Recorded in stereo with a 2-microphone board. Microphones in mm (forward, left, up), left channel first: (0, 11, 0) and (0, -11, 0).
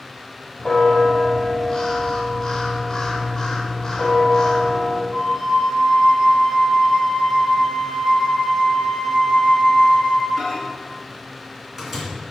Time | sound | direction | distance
0.6 | a bell | 15° left (ahead or behind) | 1.6 m
5.1 | a flute | 25° right (ahead or behind) | 3 m
10.4 | a microwave | 20° right (ahead or behind) | 2.5 m